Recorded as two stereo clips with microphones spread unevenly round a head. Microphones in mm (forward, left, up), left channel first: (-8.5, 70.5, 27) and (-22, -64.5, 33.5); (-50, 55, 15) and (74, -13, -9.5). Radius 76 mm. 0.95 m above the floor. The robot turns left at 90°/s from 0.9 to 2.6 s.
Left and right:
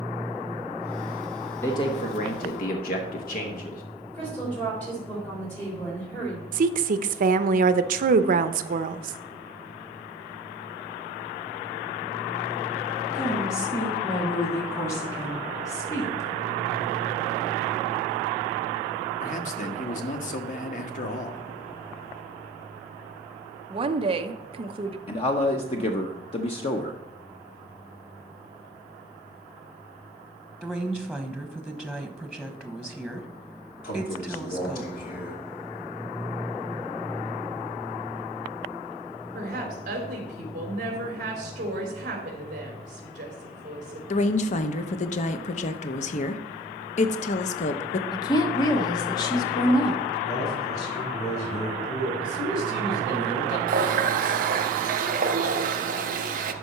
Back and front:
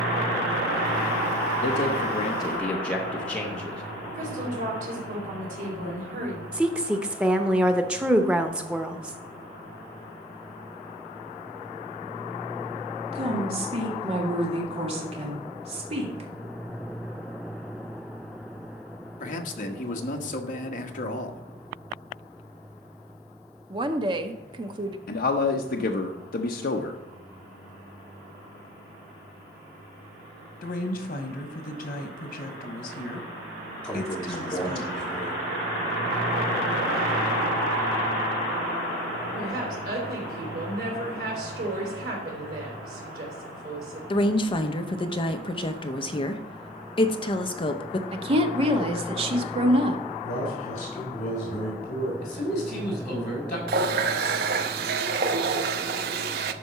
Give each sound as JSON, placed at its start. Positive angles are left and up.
{"t": 1.6, "sound": "a man speaking", "azimuth_deg": 155, "distance_m": 1.1}
{"t": 4.1, "sound": "a woman speaking", "azimuth_deg": 5, "distance_m": 3.5}
{"t": 6.5, "sound": "a woman speaking", "azimuth_deg": -105, "distance_m": 0.7}
{"t": 13.1, "sound": "a woman speaking", "azimuth_deg": 15, "distance_m": 1.9}
{"t": 19.2, "sound": "a man speaking", "azimuth_deg": 115, "distance_m": 1.2}
{"t": 23.7, "sound": "a woman speaking", "azimuth_deg": -60, "distance_m": 0.7}
{"t": 25.1, "sound": "a man speaking", "azimuth_deg": 125, "distance_m": 0.7}
{"t": 30.6, "sound": "a woman speaking", "azimuth_deg": 170, "distance_m": 1.1}
{"t": 33.8, "sound": "a man speaking", "azimuth_deg": 65, "distance_m": 3.0}
{"t": 39.3, "sound": "a woman speaking", "azimuth_deg": -55, "distance_m": 3.0}
{"t": 44.1, "sound": "a woman speaking", "azimuth_deg": 95, "distance_m": 0.8}
{"t": 48.1, "sound": "a woman speaking", "azimuth_deg": 20, "distance_m": 1.2}
{"t": 50.2, "sound": "a man speaking", "azimuth_deg": 125, "distance_m": 3.0}
{"t": 52.2, "sound": "a man speaking", "azimuth_deg": 120, "distance_m": 4.0}
{"t": 53.7, "sound": "a running tap", "azimuth_deg": -60, "distance_m": 0.6}